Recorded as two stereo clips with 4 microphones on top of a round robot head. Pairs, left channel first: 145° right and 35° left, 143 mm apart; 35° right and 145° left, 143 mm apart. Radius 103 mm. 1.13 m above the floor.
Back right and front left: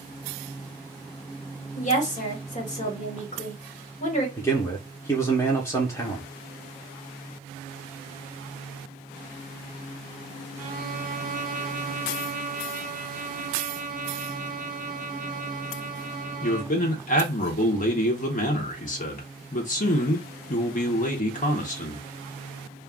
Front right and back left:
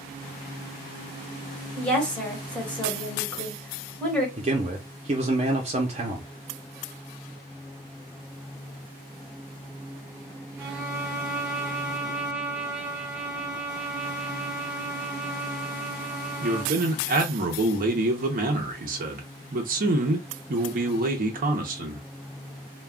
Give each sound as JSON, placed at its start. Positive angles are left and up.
{"t": 1.8, "sound": "a woman speaking", "azimuth_deg": -115, "distance_m": 1.4}
{"t": 4.4, "sound": "a man speaking", "azimuth_deg": 150, "distance_m": 0.8}
{"t": 10.6, "sound": "a violin", "azimuth_deg": 65, "distance_m": 0.6}
{"t": 16.4, "sound": "a man speaking", "azimuth_deg": 175, "distance_m": 0.7}